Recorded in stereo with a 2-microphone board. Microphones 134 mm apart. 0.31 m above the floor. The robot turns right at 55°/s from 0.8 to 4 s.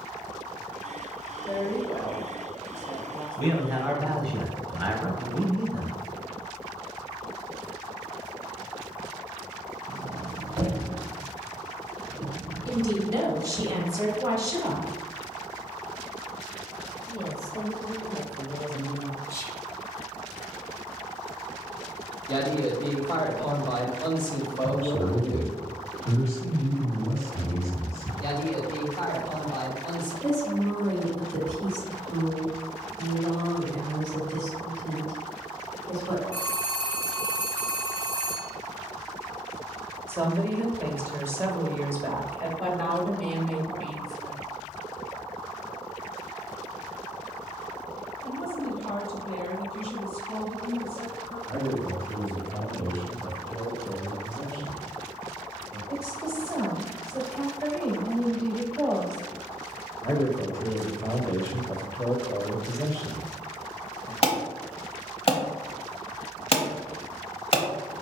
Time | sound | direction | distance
1.5 | a woman speaking | 20° left (ahead or behind) | 0.9 m
3.4 | a man speaking | 40° right | 1.4 m
9.9 | a sliding door | 35° right (ahead or behind) | 0.6 m
12.7 | a woman speaking | 30° right (ahead or behind) | 1.2 m
17.1 | a woman speaking | 30° left (ahead or behind) | 1.0 m
19.3 | whispering | 20° left (ahead or behind) | 0.9 m
22.3 | a man speaking | 35° left (ahead or behind) | 1.2 m
24.6 | a man speaking | 55° left (ahead or behind) | 2 m
28.2 | a man speaking | 35° left (ahead or behind) | 1.3 m
30.2 | a woman speaking | 50° left (ahead or behind) | 1.8 m
36.3 | a phone ringing | 15° left (ahead or behind) | 1.7 m
40.1 | a woman speaking | 20° right (ahead or behind) | 0.9 m
42.6 | a woman speaking | centre (ahead or behind) | 1.2 m
48.2 | a woman speaking | 45° left (ahead or behind) | 1.3 m
51.5 | a man speaking | 20° left (ahead or behind) | 1.7 m
55.9 | a woman speaking | 5° right (ahead or behind) | 1.5 m
60.0 | a man speaking | 25° left (ahead or behind) | 0.9 m
64.2 | an alarm | 45° left (ahead or behind) | 0.8 m